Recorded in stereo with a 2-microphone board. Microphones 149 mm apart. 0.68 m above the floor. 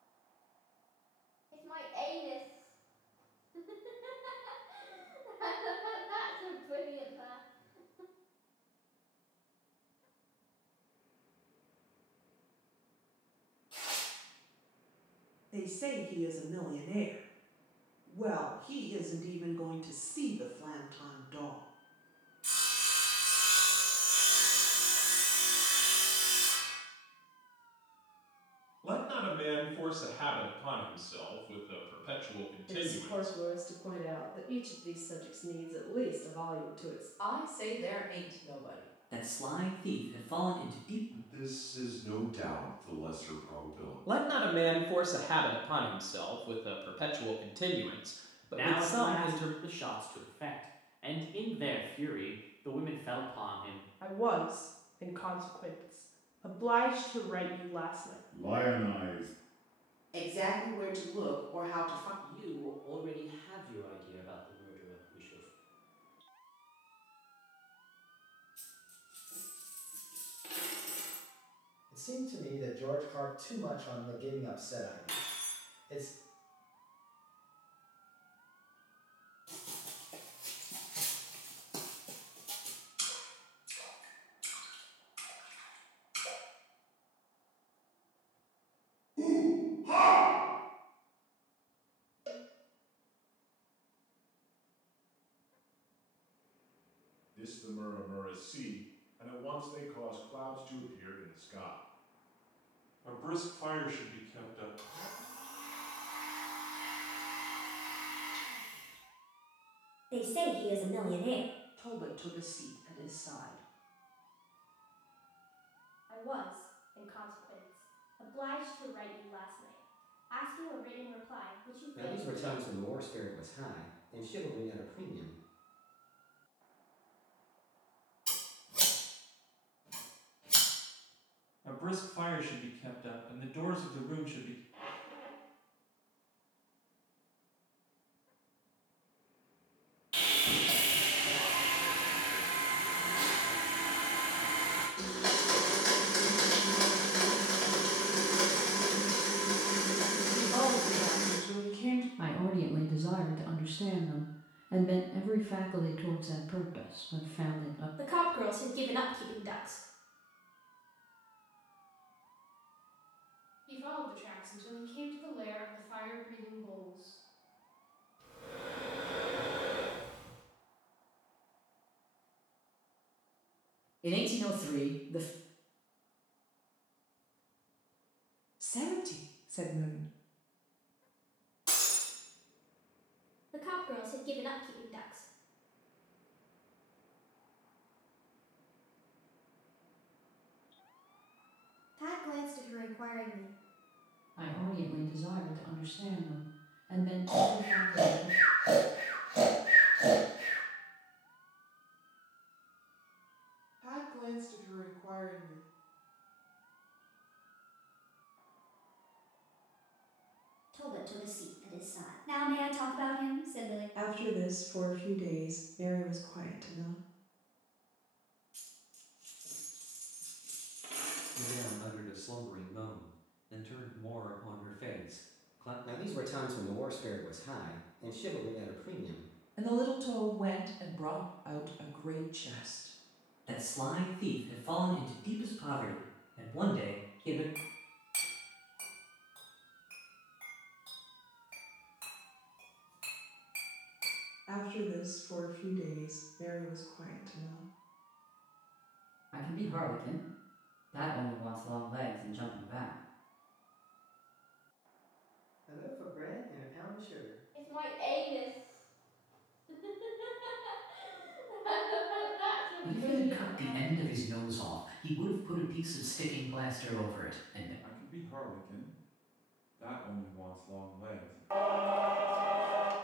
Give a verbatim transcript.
It's my anus. That's a brilliant laugh. They say he is a millionaire. Well, he isn't even going to see the Flanton doll. Let not a man force a habit upon himself with a perpetual continuance. It is superfluous to point out that each of these subjects needs at least a volume to its... I say there ain't nobody. That sly thief had fallen into deep... This is no doubt the lesser probability. Let not a man force a habit upon himself with a perpetual continuance, but now with some... Now inter- the shots took effect, and in their fury, the women fell upon him. I was, in consequence, obliged to write you last night. Lionized. Exactly where to look or how to find. You already have your idea about the murderer, Bishop. It seemed to me that George harped too much on the giving up said idea. It's This the Murmur see, and at once they cause clouds to appear in the sky. A brisk fire should be kept up. They say he is a millionaire. Talbot took a seat at his side. I was, in consequence, obliged to write you last night, asking a written reply, which you... Now these were times when the war spirit was high, and chivalry at a premium. A brisk fire should be kept up, and the doors of the room should be... I ardently desired to understand them, and bent every faculty towards that purpose, but found it up. The cop girls had given up keeping ducks. He followed the tracks until he came to the lair of the fire-breathing bulls. In eighteen oh three, the... F- Seventy, said Moon. The cop girls had given up keeping ducks. Pat glanced at her inquiringly. I ardently desired to understand them, and then... Pat glanced at her inquiringly. Talbot took a seat at his side. Now may I talk about him? Said Lily. After this, for a few days, Mary was quiet to know. Madame uttered a slumbering moan, and turned more upon her face. Now these were times when the war spirit was high, and chivalry at a premium. And the little toad went and brought out a great chest. That sly thief had fallen into deepest poverty, and one day he had been... After this, for a few days, Mary was quiet to know. I can be Harlequin. That only wants long legs and jumping back. A loaf of bread and a pound of sugar. It's my anus. If he had cut the end of his nose off, he would have put a piece of sticking plaster over it. And I can be Harlequin. That only wants long legs.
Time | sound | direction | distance
1.5 | laughter | 20° right (ahead or behind) | 0.5 m
13.7 | tearing paper | 35° left (ahead or behind) | 0.7 m
15.5 | a woman speaking | 15° right (ahead or behind) | 0.9 m
22.4 | sawing | 65° right (ahead or behind) | 1.0 m
28.8 | a man speaking | 5° right (ahead or behind) | 1.8 m
32.7 | a woman speaking | centre (ahead or behind) | 1.0 m
37.2 | a woman speaking | 20° left (ahead or behind) | 1.2 m
39.1 | a man speaking | 30° left (ahead or behind) | 0.8 m
41.1 | a man speaking | 30° left (ahead or behind) | 1.7 m
44.1 | a man speaking | 25° right (ahead or behind) | 0.5 m
48.5 | a man speaking | 10° left (ahead or behind) | 0.9 m
54.0 | a woman speaking | 10° left (ahead or behind) | 0.6 m
58.3 | a man speaking | 35° right (ahead or behind) | 1.4 m
60.1 | a woman speaking | 20° right (ahead or behind) | 1.6 m
62.2 | a woman speaking | 5° right (ahead or behind) | 1.3 m
68.6 | a dropped coin | 55° left (ahead or behind) | 0.7 m
71.9 | a man speaking | 25° right (ahead or behind) | 1.4 m
75.1 | cutlery clinking | 55° left (ahead or behind) | 0.8 m
79.5 | running footsteps | 50° left (ahead or behind) | 1.1 m
83.0 | a splash | 45° right (ahead or behind) | 0.9 m
89.2 | a shout | 45° left (ahead or behind) | 1.5 m
92.3 | a cowbell | 45° right (ahead or behind) | 0.7 m
97.4 | a man speaking | 5° left (ahead or behind) | 1.3 m
103.0 | a man speaking | 35° left (ahead or behind) | 1.6 m
104.8 | a blender | centre (ahead or behind) | 1.8 m
110.1 | a woman speaking | 50° right (ahead or behind) | 1.0 m
111.8 | a woman speaking | 15° right (ahead or behind) | 1.1 m
116.1 | a woman speaking | 30° left (ahead or behind) | 1.2 m
122.0 | a man speaking | 25° left (ahead or behind) | 1.5 m
128.3 | scissors | 5° left (ahead or behind) | 0.7 m
131.6 | a man speaking | 55° left (ahead or behind) | 1.0 m
134.7 | a squeak | 10° left (ahead or behind) | 1.4 m
140.1 | sawing | 35° right (ahead or behind) | 0.8 m
145.0 | a blender | 5° left (ahead or behind) | 0.9 m
150.3 | a woman speaking | 20° left (ahead or behind) | 0.9 m
152.2 | a woman speaking | 15° right (ahead or behind) | 0.6 m
158.0 | a woman speaking | 20° right (ahead or behind) | 1.0 m
163.7 | a woman speaking | 35° left (ahead or behind) | 1.7 m
168.2 | breathing | 5° left (ahead or behind) | 1.1 m
174.0 | a man speaking | 15° left (ahead or behind) | 0.7 m
178.6 | a woman speaking | 30° left (ahead or behind) | 0.5 m
181.7 | breaking glass | 30° left (ahead or behind) | 1.0 m
183.5 | a woman speaking | 10° left (ahead or behind) | 0.8 m
192.0 | a woman speaking | 25° left (ahead or behind) | 0.7 m
194.4 | a woman speaking | 15° right (ahead or behind) | 1.8 m
197.3 | snoring | 40° right (ahead or behind) | 1.1 m
203.8 | a woman speaking | 40° right (ahead or behind) | 1.0 m
210.7 | a woman speaking | 60° right (ahead or behind) | 1.2 m
212.3 | a woman speaking | 50° right (ahead or behind) | 0.9 m
213.9 | a woman speaking | 50° right (ahead or behind) | 0.8 m
218.5 | a dropped coin | 55° right (ahead or behind) | 0.6 m
221.4 | a man speaking | 50° left (ahead or behind) | 0.8 m
225.8 | a man speaking | 25° left (ahead or behind) | 0.9 m
229.6 | a woman speaking | 20° right (ahead or behind) | 0.8 m
233.5 | a man speaking | 25° left (ahead or behind) | 1.7 m
237.6 | a clink | 15° right (ahead or behind) | 1.7 m
244.5 | a woman speaking | 20° left (ahead or behind) | 1.5 m
249.3 | a man speaking | 20° right (ahead or behind) | 1.8 m
255.7 | a man speaking | 20° right (ahead or behind) | 1.6 m
257.6 | laughter | 45° left (ahead or behind) | 1.0 m
262.8 | a man speaking | 25° right (ahead or behind) | 1.5 m
267.8 | a man speaking | 10° left (ahead or behind) | 1.1 m
271.5 | singing | 20° right (ahead or behind) | 0.5 m